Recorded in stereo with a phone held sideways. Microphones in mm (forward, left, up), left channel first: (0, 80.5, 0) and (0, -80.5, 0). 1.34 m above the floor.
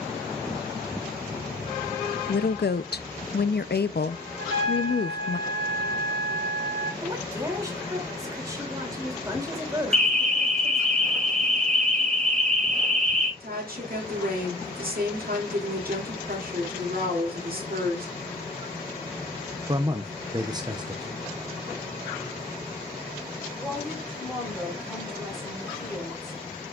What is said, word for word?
Little goat, when you're able, remove my... What damage purpose could she want to use bunches of goats? Tad shook out the rein, at the same time giving a gentle pressure to the rowels of his spurs. For a month, they discussed it. Why did Commando come to us in the fields?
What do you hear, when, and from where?
2.3 s a woman speaking: 75° left (ahead or behind), 0.5 m
4.4 s a trumpet: 85° right, 1.9 m
7.0 s a woman speaking: 20° right (ahead or behind), 2.5 m
9.9 s an alarm: 5° left (ahead or behind), 2 m
13.4 s a woman speaking: 65° right (ahead or behind), 2.5 m
19.7 s a man speaking: 25° right (ahead or behind), 0.6 m
23.6 s a woman speaking: centre (ahead or behind), 4 m